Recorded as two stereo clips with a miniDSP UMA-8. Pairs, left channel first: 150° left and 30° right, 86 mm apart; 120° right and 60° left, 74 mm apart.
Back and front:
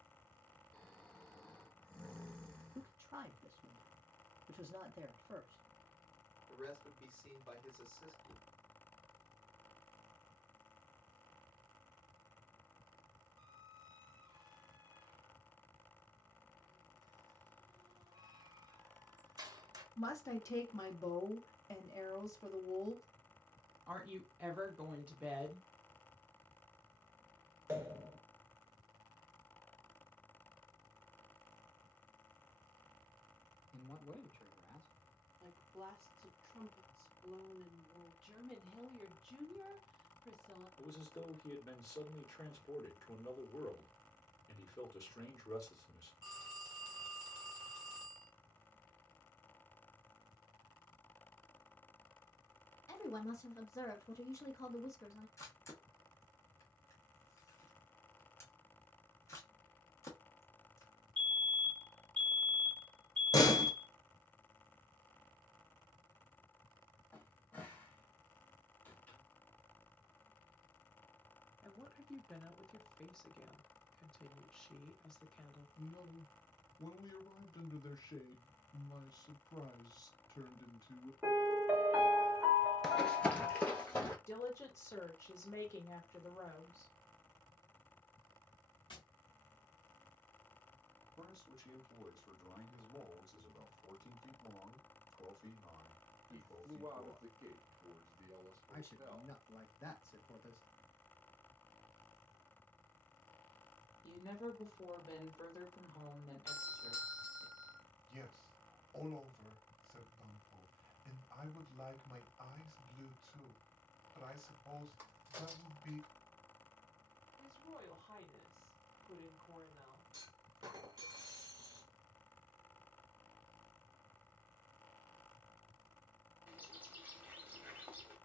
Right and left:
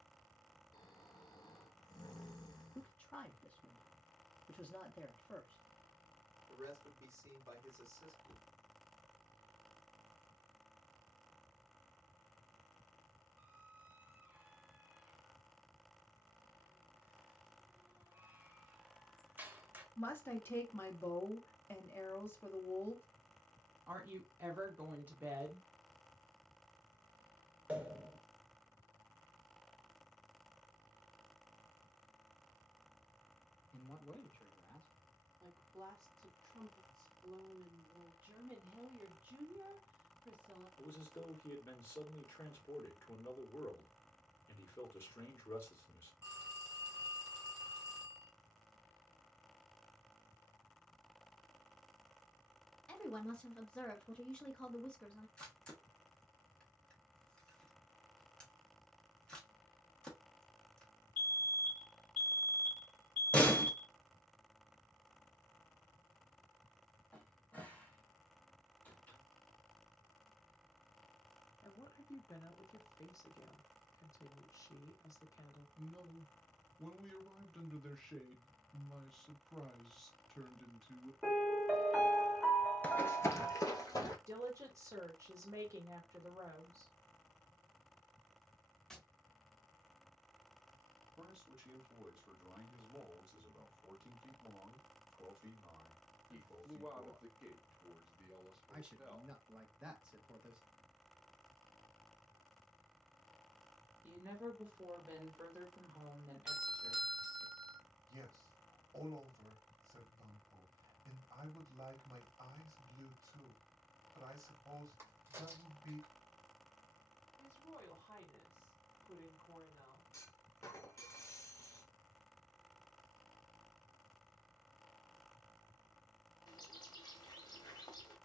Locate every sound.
0.7 s snoring: 135° right, 0.9 m
2.8 s a man speaking: 60° right, 0.6 m
6.5 s a man speaking: 80° left, 1.4 m
8.2 s a cupboard door: 130° right, 1.3 m
13.4 s a squeak: straight ahead, 0.5 m
20.0 s a woman speaking: 175° right, 0.8 m
23.9 s a woman speaking: 20° left, 0.7 m
27.7 s a pop: 5° left, 0.9 m
33.7 s a man speaking: 160° right, 0.7 m
35.4 s a woman speaking: 45° left, 1.4 m
38.2 s a woman speaking: 45° left, 0.9 m
40.8 s a man speaking: 170° right, 1.2 m
46.2 s a phone ringing: 165° right, 1.2 m
52.9 s a woman speaking: 165° left, 0.9 m
55.4 s a camera shutter: 165° left, 1.1 m
61.2 s a fire alarm: 165° right, 1.9 m
63.3 s a door slam: 170° left, 0.7 m
67.1 s a cupboard door: 165° right, 0.9 m
71.6 s a woman speaking: 130° right, 0.7 m
75.8 s a man speaking: 150° left, 0.8 m
81.2 s a piano: 25° right, 1.1 m
82.8 s running footsteps: 130° right, 0.6 m; by 84.2 s 150° right, 1.2 m
84.3 s a woman speaking: 100° left, 1.2 m
88.9 s tapping: 150° left, 1.2 m
91.2 s a man speaking: 140° left, 1.5 m
96.3 s a man speaking: 20° right, 0.8 m
98.7 s a man speaking: 125° left, 0.7 m
104.0 s a woman speaking: 120° left, 1.5 m
106.5 s a doorbell: 135° left, 1.1 m
108.1 s a man speaking: 60° left, 1.5 m
115.0 s a crack: 25° left, 0.8 m
117.4 s a woman speaking: 170° right, 1.6 m
120.1 s a clunk: 75° right, 0.7 m
126.5 s a bird: 100° right, 0.8 m